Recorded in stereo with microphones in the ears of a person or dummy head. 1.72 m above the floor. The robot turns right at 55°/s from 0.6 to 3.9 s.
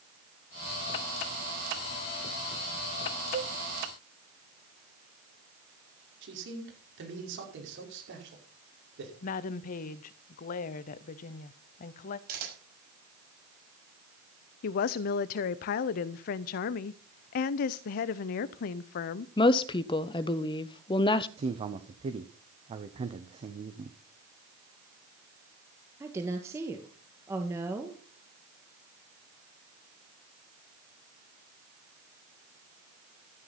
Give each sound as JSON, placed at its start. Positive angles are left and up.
{"t": 3.3, "sound": "a cowbell", "side_deg": -30, "distance_m": 1.3}
{"t": 6.2, "sound": "a man speaking", "side_deg": -70, "distance_m": 5.0}
{"t": 9.2, "sound": "a woman speaking", "side_deg": 40, "distance_m": 0.7}
{"t": 12.3, "sound": "a camera shutter", "side_deg": -50, "distance_m": 5.5}
{"t": 14.6, "sound": "a woman speaking", "side_deg": 50, "distance_m": 0.6}
{"t": 19.4, "sound": "a woman speaking", "side_deg": 30, "distance_m": 0.9}
{"t": 21.4, "sound": "a man speaking", "side_deg": -30, "distance_m": 0.8}
{"t": 26.0, "sound": "a woman speaking", "side_deg": -15, "distance_m": 1.8}